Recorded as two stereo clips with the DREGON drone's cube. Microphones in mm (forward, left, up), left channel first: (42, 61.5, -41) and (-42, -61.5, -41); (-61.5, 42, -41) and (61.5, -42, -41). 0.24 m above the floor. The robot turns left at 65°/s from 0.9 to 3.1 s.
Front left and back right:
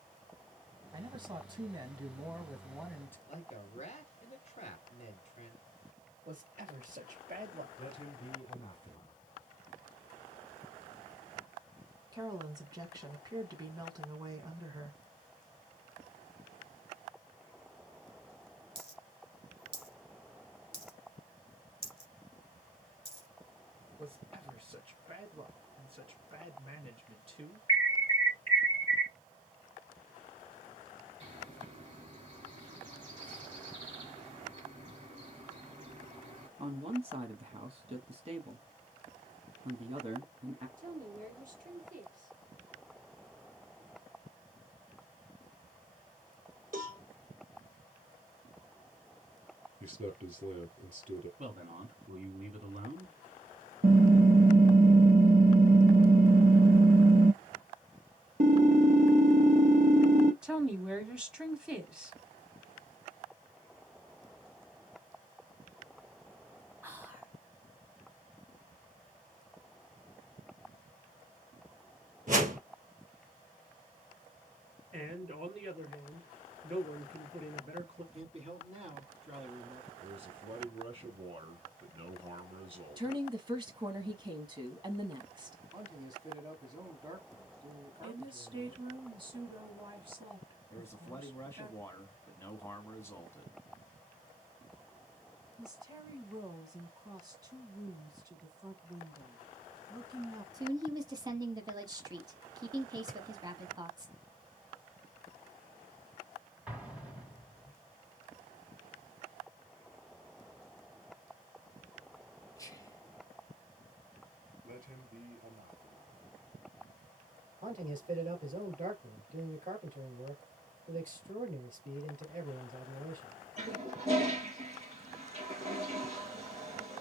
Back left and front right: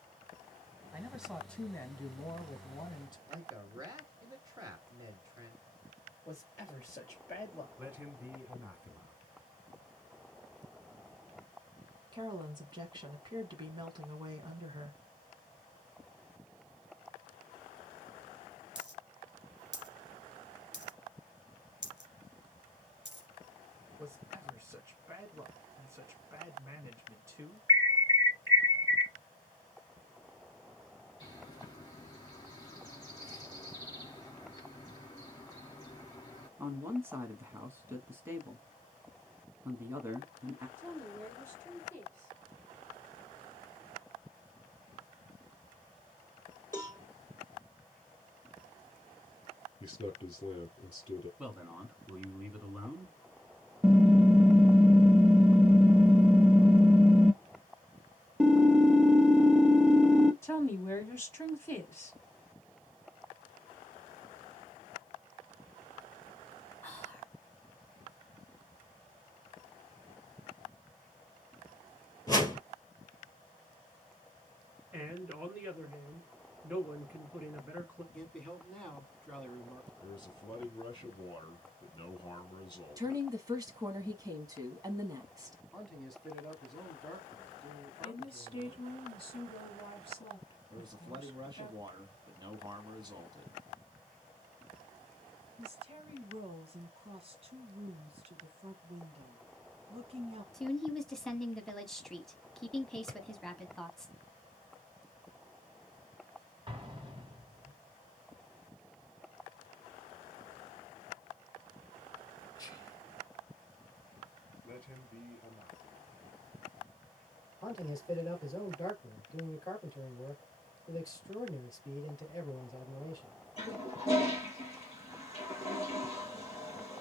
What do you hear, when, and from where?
0.9 s a man speaking: 100° right, 1.2 m; by 3.2 s 120° left, 1.2 m
3.3 s a man speaking: 25° left, 1.4 m
6.2 s a man speaking: 145° right, 3 m
7.8 s a man speaking: 35° left, 1.6 m
12.1 s a woman speaking: 75° right, 1.7 m
18.8 s a dropped coin: straight behind, 1.6 m
24.0 s a man speaking: 100° right, 1.9 m
27.7 s an alarm: 150° right, 2.5 m
31.2 s a bird: 155° right, 3.5 m
36.6 s a man speaking: 100° right, 1.5 m
40.8 s a woman speaking: 140° right, 3 m
46.7 s a cowbell: 140° right, 3 m
49.8 s a man speaking: 155° right, 3.5 m
51.4 s a man speaking: 120° right, 2.5 m
53.8 s typing on a keyboard: 120° right, 1.2 m
60.4 s a woman speaking: 165° left, 1.0 m
66.8 s whispering: 165° right, 1.4 m
72.3 s a whoosh: 150° right, 2.5 m
74.9 s a man speaking: 110° right, 2 m
78.1 s a man speaking: 130° right, 2 m
80.0 s a man speaking: 165° right, 1.9 m
83.0 s a woman speaking: 85° right, 1.3 m
85.7 s a man speaking: 125° right, 1.8 m
88.0 s a woman speaking: 170° right, 1.7 m
90.7 s a man speaking: 5° right, 1.4 m
95.6 s a woman speaking: 70° right, 1.6 m
100.5 s a woman speaking: 130° right, 1.0 m
103.1 s a drawer: 130° right, 3.5 m
106.7 s an explosion: 50° right, 1.8 m
112.6 s whispering: 100° left, 1.2 m
114.7 s a man speaking: 135° right, 3 m
117.6 s a man speaking: 150° right, 3.5 m
123.6 s a toilet flushing: 165° right, 3 m